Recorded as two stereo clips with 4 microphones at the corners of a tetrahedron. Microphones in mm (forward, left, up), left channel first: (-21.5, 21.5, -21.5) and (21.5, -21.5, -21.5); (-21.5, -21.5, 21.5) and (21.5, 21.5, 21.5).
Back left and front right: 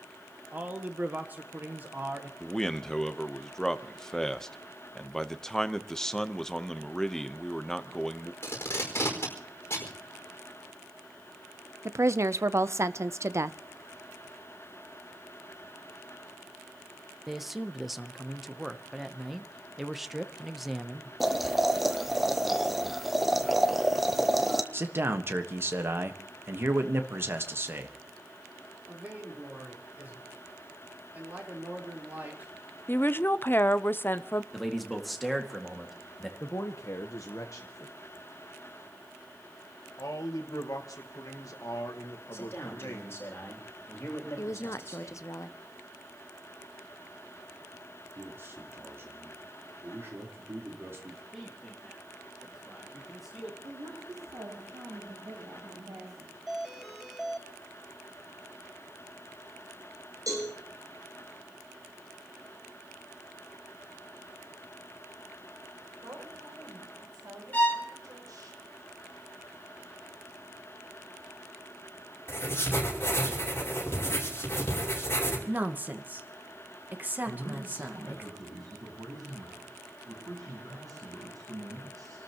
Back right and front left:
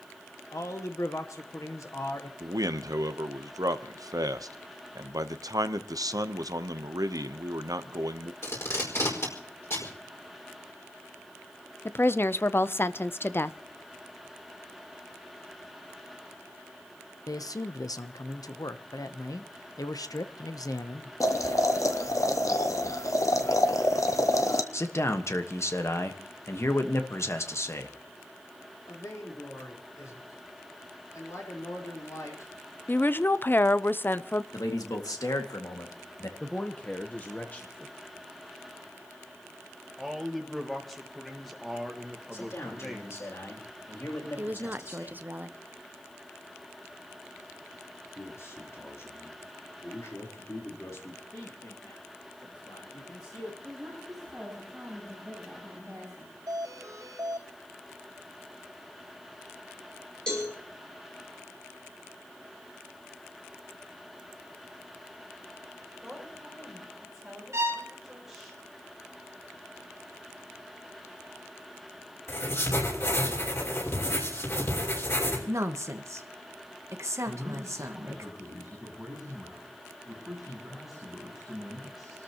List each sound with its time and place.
0.5 s a man speaking: 105° right, 1.0 m
2.4 s a man speaking: 55° left, 0.8 m
8.4 s tape being pulled: 175° right, 5 m
11.8 s a woman speaking: 85° right, 0.5 m
17.3 s a man speaking: 130° right, 0.7 m
21.2 s boiling: 130° right, 1.1 m
24.7 s a man speaking: 95° right, 1.2 m
28.9 s a man speaking: 105° right, 3.5 m
32.9 s a woman speaking: straight behind, 0.5 m
34.5 s a man speaking: 135° right, 2.0 m
36.4 s a man speaking: 165° left, 0.9 m
40.0 s a man speaking: 140° left, 1.4 m
42.3 s a man speaking: 170° right, 7.5 m
44.4 s a woman speaking: 105° left, 0.5 m
48.1 s a man speaking: 95° right, 3.5 m
51.3 s a man speaking: 130° right, 2 m
53.6 s a woman speaking: 45° right, 9 m
56.5 s a doorbell: 35° left, 5 m
60.3 s a cowbell: 55° right, 7.5 m
66.0 s a woman speaking: 40° right, 8.5 m
67.5 s a violin: 75° left, 2 m
72.3 s writing: 175° right, 6 m
75.5 s a woman speaking: 15° left, 1.4 m
77.2 s a man speaking: 45° right, 10 m